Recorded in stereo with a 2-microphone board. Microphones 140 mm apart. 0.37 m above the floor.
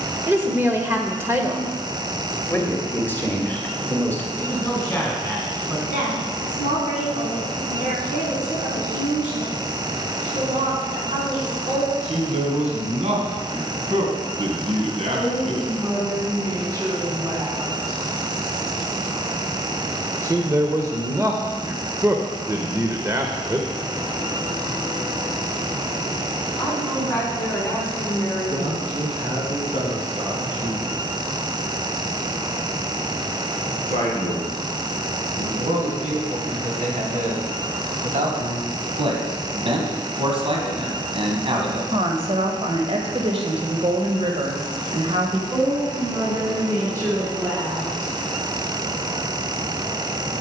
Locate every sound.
0.3 s a woman speaking: 20° right (ahead or behind), 1.2 m
2.5 s a man speaking: 15° left (ahead or behind), 1.7 m
4.4 s a man speaking: 10° left (ahead or behind), 1.8 m
5.9 s a woman speaking: 65° right (ahead or behind), 4 m
11.9 s a man speaking: 50° right (ahead or behind), 2.5 m
15.1 s a woman speaking: 30° right (ahead or behind), 3.5 m
20.1 s a man speaking: 20° right (ahead or behind), 0.8 m
26.6 s a woman speaking: 15° left (ahead or behind), 3 m
28.5 s a man speaking: 60° right (ahead or behind), 4 m
33.9 s a man speaking: 75° right (ahead or behind), 4.5 m
35.6 s a man speaking: 65° right (ahead or behind), 2.5 m
39.0 s a man speaking: 45° right (ahead or behind), 2.5 m
41.9 s a woman speaking: 45° right (ahead or behind), 1.4 m
45.5 s a woman speaking: 25° right (ahead or behind), 4 m